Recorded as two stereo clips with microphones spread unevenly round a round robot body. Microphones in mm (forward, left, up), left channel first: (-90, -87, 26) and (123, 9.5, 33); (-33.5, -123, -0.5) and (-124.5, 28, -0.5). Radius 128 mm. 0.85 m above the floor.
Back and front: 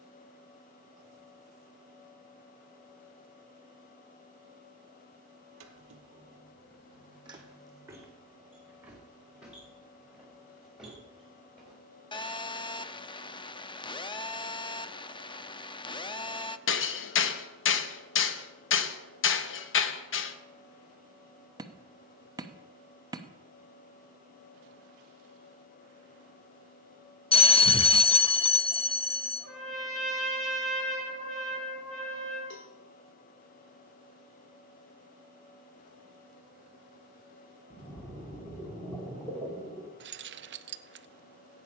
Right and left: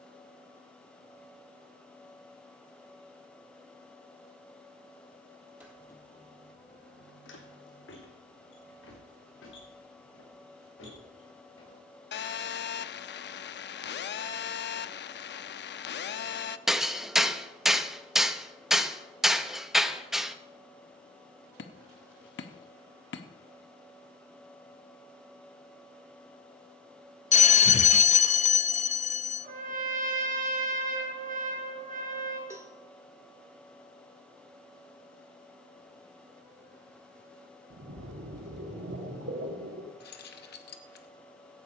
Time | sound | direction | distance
5.6 | footsteps | 40° left | 1.3 m
12.1 | a phone buzzing | 85° right | 0.6 m
16.7 | hammering | 150° right | 0.9 m
21.6 | hammering | 50° right | 1.0 m
27.3 | a bell | 95° right | 0.7 m
29.4 | a trumpet | 160° left | 3.5 m
32.5 | a cowbell | 165° right | 1.9 m
37.7 | a splash | 120° left | 1.8 m
40.0 | keys jangling | 15° right | 0.7 m